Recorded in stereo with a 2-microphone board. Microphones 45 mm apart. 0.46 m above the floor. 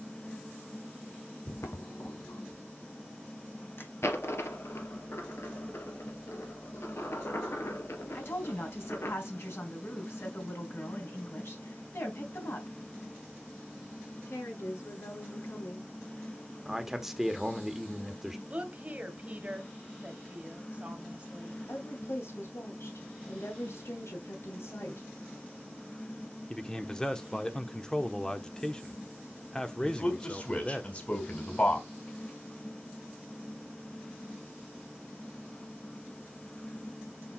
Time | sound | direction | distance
1.4 | footsteps | 75° left (ahead or behind) | 2 m
4.0 | a dropped coin | 70° left (ahead or behind) | 1.9 m
8.1 | a woman speaking | 60° left (ahead or behind) | 4 m
14.3 | a woman speaking | 80° left | 5.5 m
16.6 | a man speaking | 5° right (ahead or behind) | 1.5 m
18.5 | a woman speaking | 25° right (ahead or behind) | 2.5 m
21.7 | a woman speaking | 70° left (ahead or behind) | 3 m
26.5 | a man speaking | 15° left (ahead or behind) | 1.0 m
29.8 | a man speaking | 35° left (ahead or behind) | 3.5 m